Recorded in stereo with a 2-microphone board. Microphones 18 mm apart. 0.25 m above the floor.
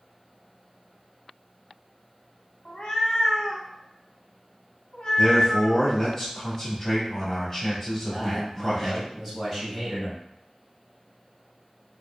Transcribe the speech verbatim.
Therefore, let's concentrate on our chances of being crushed. That's why she hated him.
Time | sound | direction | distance
2.6 | a cat meowing | 55° left (ahead or behind) | 0.6 m
5.2 | a man speaking | 20° left (ahead or behind) | 1.2 m
8.1 | a man speaking | 5° right (ahead or behind) | 1.7 m